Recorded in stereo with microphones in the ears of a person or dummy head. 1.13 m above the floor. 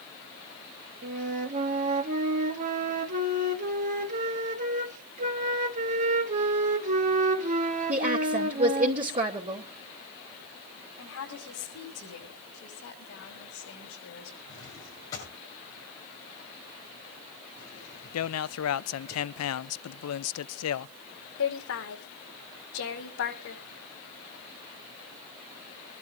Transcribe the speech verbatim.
The accent was indescribable. And how did he speak to you? She sat down in the same chairs. Joe now threw out some ten pounds, but the balloon stood still. Thirty-five. Jerry Barker.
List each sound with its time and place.
1.0 s a flute: 45° right (ahead or behind), 1.4 m
7.9 s a woman speaking: 45° right (ahead or behind), 2.5 m
11.0 s a woman speaking: 65° left (ahead or behind), 7 m
12.5 s a woman speaking: 60° left (ahead or behind), 6 m
14.5 s a drawer: 20° left (ahead or behind), 9.5 m
18.1 s a man speaking: 75° left (ahead or behind), 0.6 m
21.4 s a woman speaking: 65° left (ahead or behind), 4 m